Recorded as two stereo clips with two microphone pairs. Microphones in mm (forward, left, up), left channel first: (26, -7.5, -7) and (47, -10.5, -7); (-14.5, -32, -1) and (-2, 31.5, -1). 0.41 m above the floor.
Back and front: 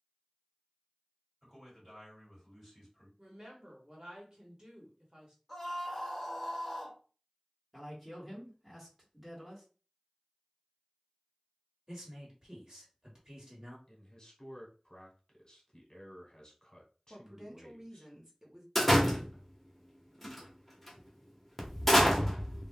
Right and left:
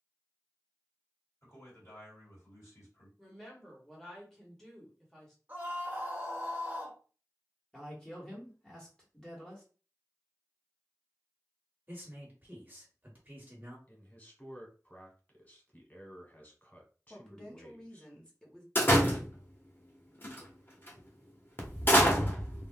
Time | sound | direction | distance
1.4 | a man speaking | 85° right | 1.9 m
3.2 | a woman speaking | 20° right | 1.2 m
5.5 | a scream | 90° left | 1.4 m
7.7 | a man speaking | 45° right | 1.3 m
11.9 | a man speaking | 25° left | 1.4 m
13.9 | a man speaking | 155° right | 1.1 m
17.1 | a woman speaking | 35° right | 1.0 m
18.8 | a door slam | 100° right | 0.8 m